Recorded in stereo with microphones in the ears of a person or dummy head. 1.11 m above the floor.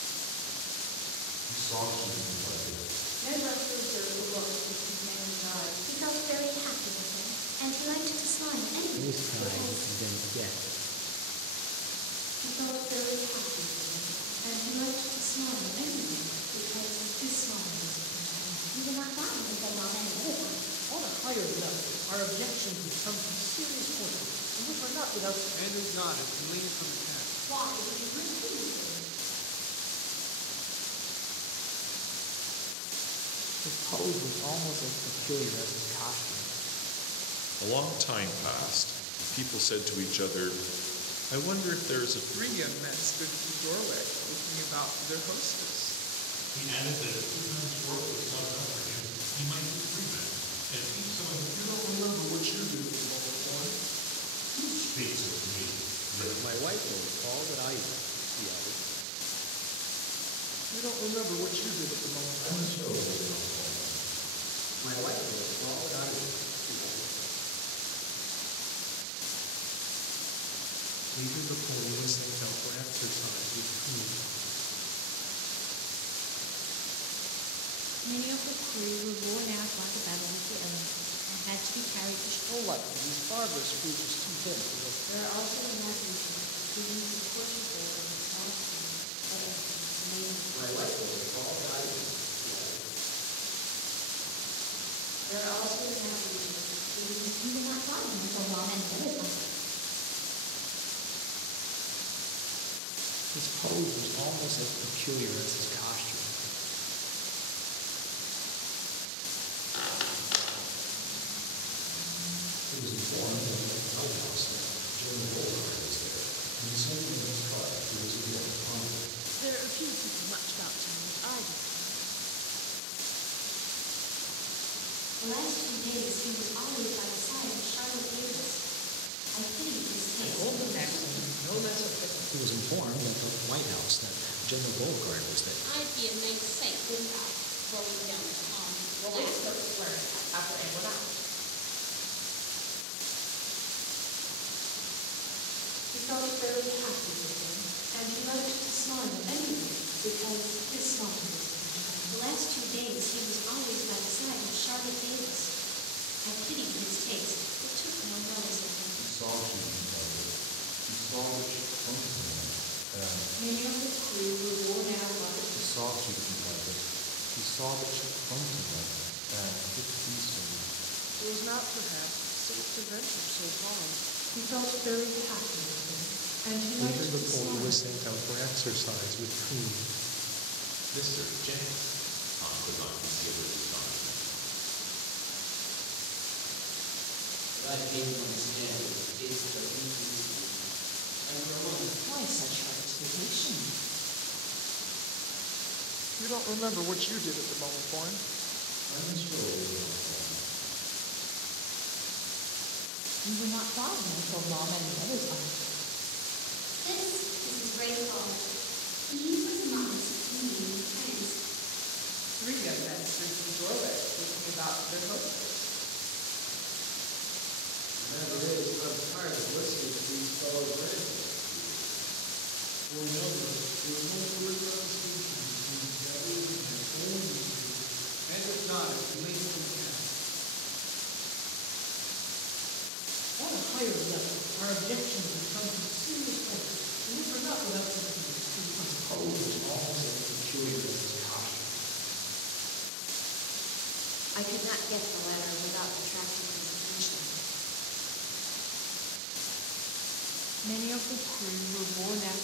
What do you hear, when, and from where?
1.5 s a man speaking: 10° left (ahead or behind), 3 m
3.2 s a woman speaking: 10° right (ahead or behind), 3 m
5.9 s a woman speaking: 65° right (ahead or behind), 1.4 m
9.0 s a man speaking: 45° right (ahead or behind), 0.5 m
12.4 s a woman speaking: 50° right (ahead or behind), 2.5 m
18.7 s a woman speaking: 5° right (ahead or behind), 2.5 m
20.9 s a man speaking: 20° right (ahead or behind), 1.4 m
25.5 s a man speaking: 80° left, 0.8 m
27.5 s a woman speaking: 60° right (ahead or behind), 2.5 m
33.6 s a man speaking: 10° left (ahead or behind), 0.7 m
37.6 s a man speaking: 40° left (ahead or behind), 0.7 m
42.3 s a woman speaking: 60° right (ahead or behind), 0.7 m
46.5 s a man speaking: 10° right (ahead or behind), 4 m
51.5 s a woman speaking: 70° right (ahead or behind), 2 m
54.5 s a man speaking: 55° right (ahead or behind), 3 m
56.4 s a man speaking: 35° right (ahead or behind), 0.6 m
60.7 s a woman speaking: 5° left (ahead or behind), 0.7 m
62.4 s a man speaking: 30° right (ahead or behind), 4.5 m
64.8 s a man speaking: 65° left (ahead or behind), 2 m
71.2 s a man speaking: 75° left (ahead or behind), 0.8 m
78.0 s a woman speaking: 50° right (ahead or behind), 0.6 m
82.5 s a man speaking: 25° right (ahead or behind), 0.7 m
85.1 s a woman speaking: 50° left (ahead or behind), 1.0 m
90.5 s a man speaking: 70° right (ahead or behind), 3.5 m
95.3 s a woman speaking: 80° right, 3 m
97.4 s a woman speaking: 40° right (ahead or behind), 2.0 m
103.3 s a man speaking: 35° right (ahead or behind), 0.8 m
109.7 s a squeak: 75° left (ahead or behind), 1.5 m
112.7 s a man speaking: 60° right (ahead or behind), 3 m
119.4 s a woman speaking: 50° right (ahead or behind), 0.6 m
125.2 s a woman speaking: 25° right (ahead or behind), 4 m
130.2 s a man speaking: 45° left (ahead or behind), 1.5 m
132.3 s a man speaking: 60° right (ahead or behind), 0.8 m
135.6 s a woman speaking: 25° right (ahead or behind), 1.6 m
139.0 s a woman speaking: 25° right (ahead or behind), 2.5 m
145.9 s a woman speaking: 5° right (ahead or behind), 4 m
152.1 s a woman speaking: 35° right (ahead or behind), 2 m
159.0 s a man speaking: 50° right (ahead or behind), 1.3 m
163.4 s a woman speaking: 45° right (ahead or behind), 2.5 m
165.6 s a man speaking: 25° right (ahead or behind), 0.9 m
171.2 s a woman speaking: 35° right (ahead or behind), 0.6 m
174.3 s a woman speaking: 10° right (ahead or behind), 2 m
176.8 s a man speaking: 20° right (ahead or behind), 0.8 m
180.9 s a man speaking: 65° right (ahead or behind), 1.1 m
187.6 s a woman speaking: 60° right (ahead or behind), 5 m
192.1 s a woman speaking: 20° right (ahead or behind), 1.3 m
196.2 s a woman speaking: 5° left (ahead or behind), 0.6 m
198.9 s a man speaking: 60° right (ahead or behind), 1.8 m
203.2 s a woman speaking: 25° right (ahead or behind), 1.3 m
206.8 s a woman speaking: 70° right (ahead or behind), 5 m
212.4 s a woman speaking: 5° right (ahead or behind), 1.8 m
218.0 s a man speaking: 75° right (ahead or behind), 1.7 m
222.9 s a man speaking: 55° right (ahead or behind), 3 m
228.3 s a man speaking: 80° right, 2.5 m
233.4 s a man speaking: 5° right (ahead or behind), 2 m
238.8 s a man speaking: 40° right (ahead or behind), 2.5 m
244.3 s a woman speaking: 65° left (ahead or behind), 1.3 m
250.6 s a woman speaking: 5° left (ahead or behind), 1.0 m